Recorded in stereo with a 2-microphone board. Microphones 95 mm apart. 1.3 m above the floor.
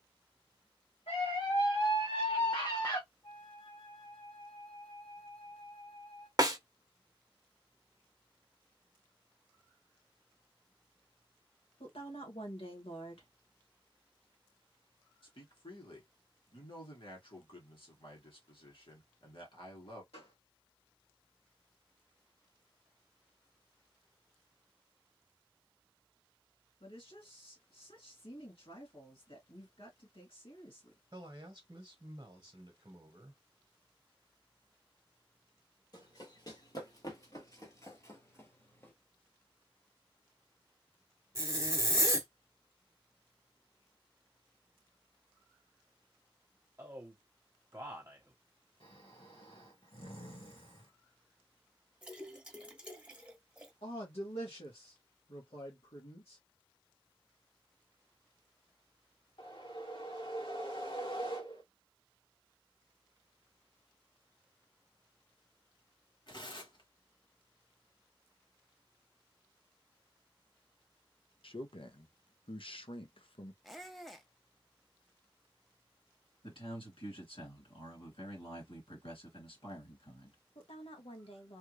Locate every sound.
1.1 s a scream: 80° left, 1.7 m; by 3.0 s 45° left (ahead or behind), 1.2 m
3.2 s a flute: 65° left (ahead or behind), 1.9 m
6.4 s a snare drum: 40° right (ahead or behind), 0.7 m
11.8 s a woman speaking: 70° left (ahead or behind), 1.8 m
15.2 s a man speaking: 65° left (ahead or behind), 2 m
20.1 s a gunshot: 85° left, 1.9 m
26.8 s a woman speaking: 70° left (ahead or behind), 2.5 m
31.1 s a man speaking: 40° right (ahead or behind), 1.0 m
35.9 s running footsteps: 45° left (ahead or behind), 1.9 m; by 38.9 s 20° left (ahead or behind), 1.5 m
41.4 s a zipper: 35° right (ahead or behind), 1.2 m
46.8 s a man speaking: 35° right (ahead or behind), 0.9 m
48.8 s snoring: 70° left (ahead or behind), 1.6 m
52.0 s a splash: 15° right (ahead or behind), 1.2 m
53.8 s a man speaking: 80° left, 1.3 m
59.4 s a whoosh: 70° left (ahead or behind), 1.8 m
66.3 s tearing paper: 55° left (ahead or behind), 1.4 m
71.4 s a man speaking: 65° left (ahead or behind), 0.6 m
73.6 s a squeak: centre (ahead or behind), 0.7 m
76.4 s a man speaking: 70° left (ahead or behind), 2.5 m
80.5 s a woman speaking: 80° left, 1.3 m